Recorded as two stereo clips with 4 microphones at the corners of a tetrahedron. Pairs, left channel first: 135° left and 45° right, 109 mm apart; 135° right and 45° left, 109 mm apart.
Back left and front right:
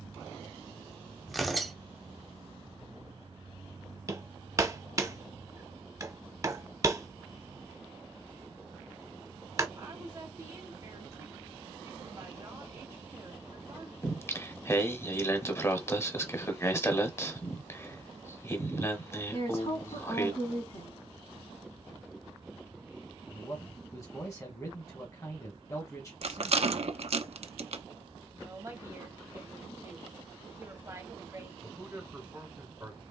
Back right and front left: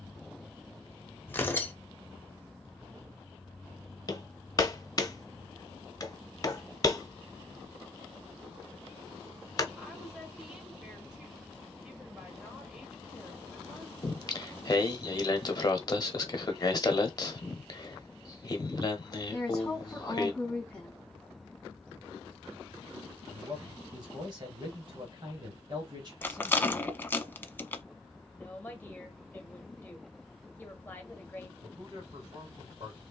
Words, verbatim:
Hej, jag gillar inte att prata så jag ska sjunga istället. Himlen är oskydd. His voice had risen to a kind of eldritch symphony. No, my dear, it was you. He replied with a great... The Buddha performed his part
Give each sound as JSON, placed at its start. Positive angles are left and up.
{"t": 1.3, "sound": "tearing paper", "azimuth_deg": -135, "distance_m": 0.9}
{"t": 4.1, "sound": "hammering", "azimuth_deg": -90, "distance_m": 0.8}
{"t": 9.8, "sound": "a woman speaking", "azimuth_deg": -35, "distance_m": 1.4}
{"t": 14.0, "sound": "singing", "azimuth_deg": -170, "distance_m": 0.9}
{"t": 19.3, "sound": "a woman speaking", "azimuth_deg": 145, "distance_m": 2.5}
{"t": 23.3, "sound": "a man speaking", "azimuth_deg": 80, "distance_m": 1.5}
{"t": 26.2, "sound": "a rattle", "azimuth_deg": -65, "distance_m": 0.6}
{"t": 28.3, "sound": "a woman speaking", "azimuth_deg": -80, "distance_m": 1.6}
{"t": 31.6, "sound": "a man speaking", "azimuth_deg": 30, "distance_m": 2.5}